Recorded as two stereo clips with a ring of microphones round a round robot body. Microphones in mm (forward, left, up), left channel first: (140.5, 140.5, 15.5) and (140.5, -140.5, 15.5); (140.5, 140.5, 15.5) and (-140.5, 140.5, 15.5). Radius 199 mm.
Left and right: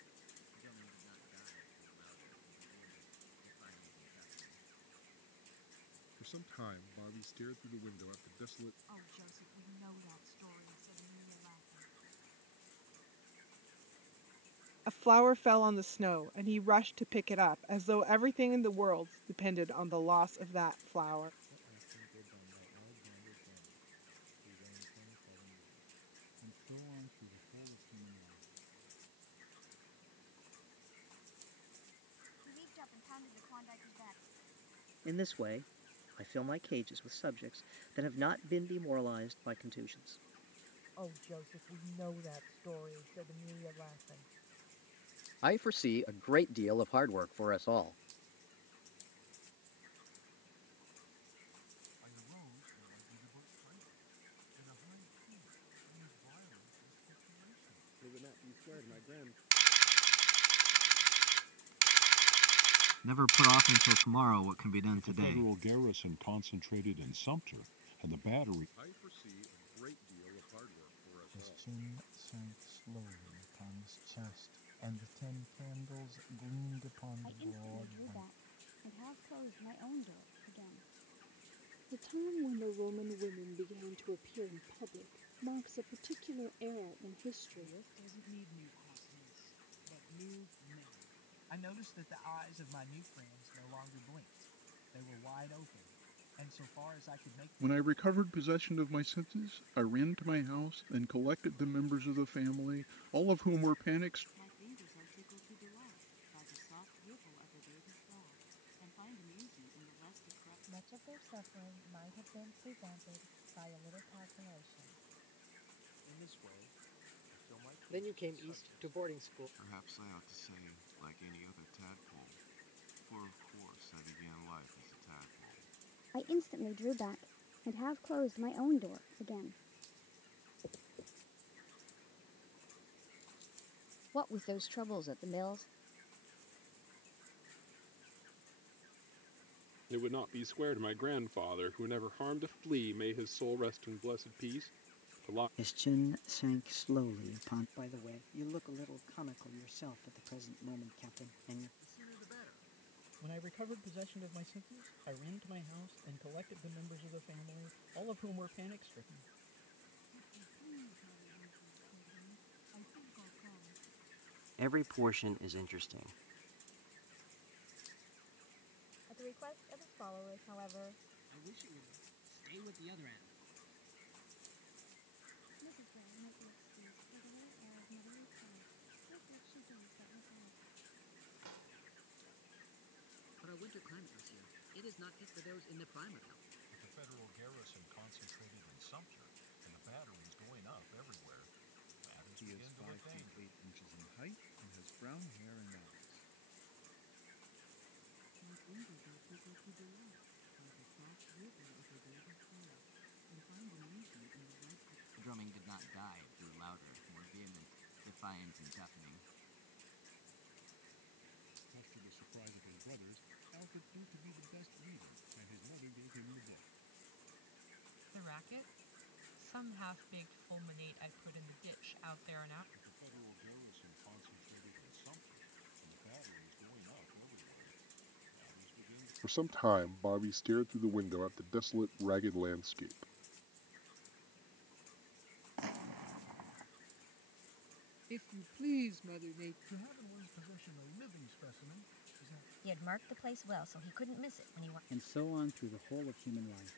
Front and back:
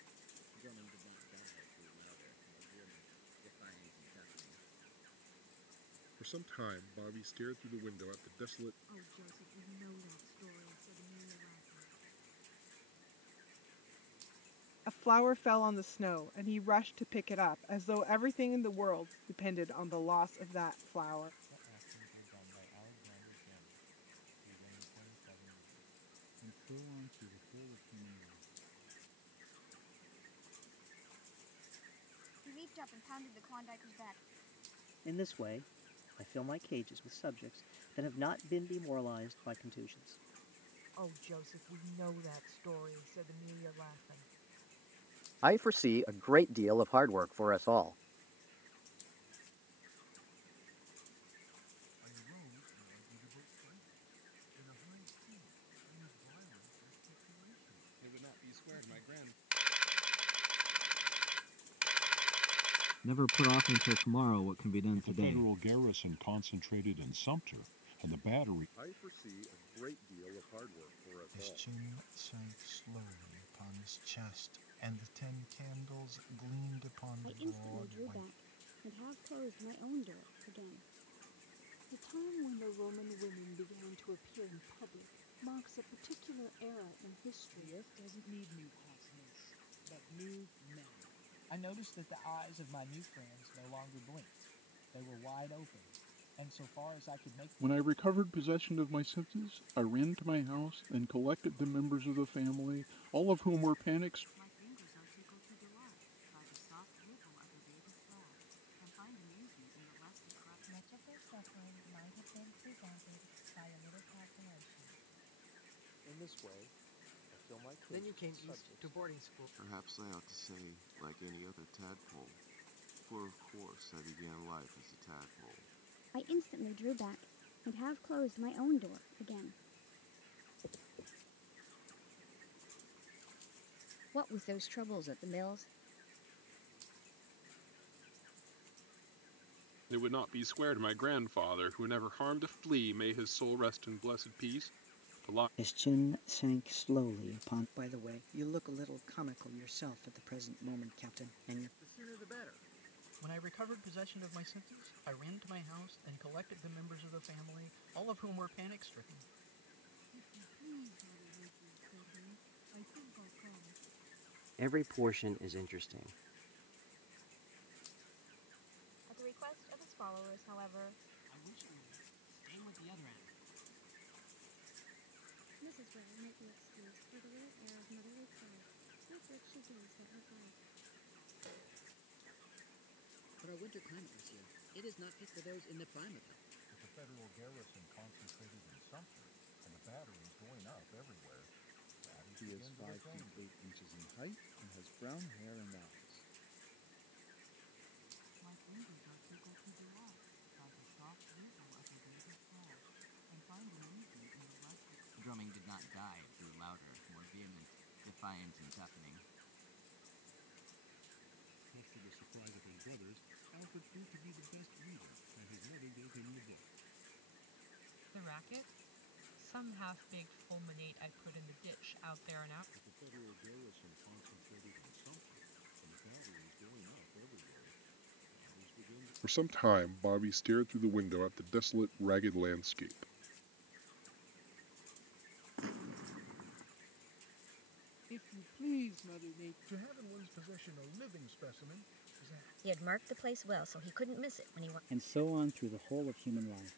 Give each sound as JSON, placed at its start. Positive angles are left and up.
{"t": 0.6, "sound": "a man speaking", "azimuth_deg": 115}
{"t": 6.2, "sound": "a man speaking", "azimuth_deg": 140}
{"t": 8.9, "sound": "a woman speaking", "azimuth_deg": -115}
{"t": 14.9, "sound": "a woman speaking", "azimuth_deg": -45}
{"t": 21.5, "sound": "a man speaking", "azimuth_deg": -155}
{"t": 26.4, "sound": "a man speaking", "azimuth_deg": -130}
{"t": 32.5, "sound": "a woman speaking", "azimuth_deg": 90}
{"t": 35.0, "sound": "a man speaking", "azimuth_deg": -55}
{"t": 41.0, "sound": "a woman speaking", "azimuth_deg": 175}
{"t": 45.4, "sound": "a man speaking", "azimuth_deg": 105}
{"t": 52.0, "sound": "a man speaking", "azimuth_deg": -125}
{"t": 58.0, "sound": "a man speaking", "azimuth_deg": -175}
{"t": 59.5, "sound": "a camera shutter", "azimuth_deg": -95}
{"t": 63.0, "sound": "a man speaking", "azimuth_deg": -75}
{"t": 65.0, "sound": "a man speaking", "azimuth_deg": -135}
{"t": 68.8, "sound": "a man speaking", "azimuth_deg": 80}
{"t": 71.3, "sound": "a man speaking", "azimuth_deg": -170}
{"t": 77.2, "sound": "a woman speaking", "azimuth_deg": 135}
{"t": 81.9, "sound": "a woman speaking", "azimuth_deg": -30}
{"t": 87.5, "sound": "a woman speaking", "azimuth_deg": 60}
{"t": 91.5, "sound": "a man speaking", "azimuth_deg": 70}
{"t": 97.6, "sound": "a man speaking", "azimuth_deg": -120}
{"t": 104.4, "sound": "a woman speaking", "azimuth_deg": 25}
{"t": 110.7, "sound": "a woman speaking", "azimuth_deg": -15}
{"t": 116.0, "sound": "a man speaking", "azimuth_deg": 75}
{"t": 117.9, "sound": "a man speaking", "azimuth_deg": -30}
{"t": 119.6, "sound": "a man speaking", "azimuth_deg": 105}
{"t": 126.1, "sound": "a woman speaking", "azimuth_deg": 15}
{"t": 130.6, "sound": "a dropped coin", "azimuth_deg": 40}
{"t": 134.1, "sound": "a woman speaking", "azimuth_deg": 25}
{"t": 139.9, "sound": "a man speaking", "azimuth_deg": -155}
{"t": 145.6, "sound": "a man speaking", "azimuth_deg": 65}
{"t": 147.8, "sound": "a man speaking", "azimuth_deg": 145}
{"t": 151.8, "sound": "a woman speaking", "azimuth_deg": 85}
{"t": 153.2, "sound": "a man speaking", "azimuth_deg": -160}
{"t": 160.1, "sound": "a woman speaking", "azimuth_deg": 135}
{"t": 164.6, "sound": "a man speaking", "azimuth_deg": -120}
{"t": 169.1, "sound": "a woman speaking", "azimuth_deg": 175}
{"t": 171.3, "sound": "a man speaking", "azimuth_deg": -40}
{"t": 175.6, "sound": "a woman speaking", "azimuth_deg": 140}
{"t": 181.4, "sound": "a pop", "azimuth_deg": -120}
{"t": 183.4, "sound": "a man speaking", "azimuth_deg": 60}
{"t": 186.7, "sound": "a man speaking", "azimuth_deg": -85}
{"t": 192.4, "sound": "a man speaking", "azimuth_deg": 75}
{"t": 198.4, "sound": "a woman speaking", "azimuth_deg": -160}
{"t": 205.2, "sound": "a man speaking", "azimuth_deg": -135}
{"t": 211.7, "sound": "a man speaking", "azimuth_deg": -130}
{"t": 218.1, "sound": "a woman speaking", "azimuth_deg": -135}
{"t": 222.7, "sound": "a man speaking", "azimuth_deg": -120}
{"t": 229.2, "sound": "a man speaking", "azimuth_deg": -160}
{"t": 235.6, "sound": "a gunshot", "azimuth_deg": -120}
{"t": 238.1, "sound": "a woman speaking", "azimuth_deg": -55}
{"t": 239.7, "sound": "a man speaking", "azimuth_deg": 140}
{"t": 242.6, "sound": "a woman speaking", "azimuth_deg": 135}
{"t": 244.9, "sound": "a man speaking", "azimuth_deg": 120}